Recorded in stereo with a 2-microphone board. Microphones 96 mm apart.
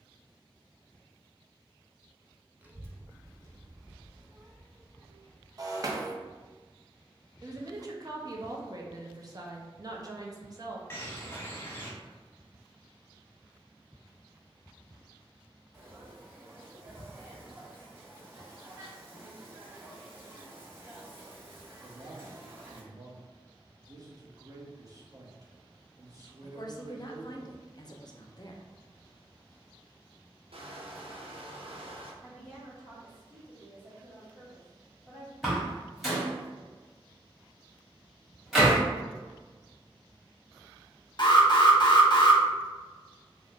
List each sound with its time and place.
2.6 s a child speaking: 15° right (ahead or behind), 0.6 m; by 5.5 s 45° right (ahead or behind), 1.9 m
5.6 s breaking glass: 40° right (ahead or behind), 0.5 m
7.4 s a woman speaking: 40° right (ahead or behind), 0.6 m
10.9 s a bird: 25° left (ahead or behind), 0.8 m
15.7 s frying: 25° right (ahead or behind), 1.3 m
21.8 s a man speaking: 40° right (ahead or behind), 0.9 m
26.4 s a woman speaking: 45° left (ahead or behind), 0.5 m
30.5 s crushing: 75° right (ahead or behind), 0.6 m
32.2 s a woman speaking: 35° right (ahead or behind), 0.9 m
35.4 s a door slam: centre (ahead or behind), 1.3 m
41.2 s an alarm: 50° left (ahead or behind), 0.6 m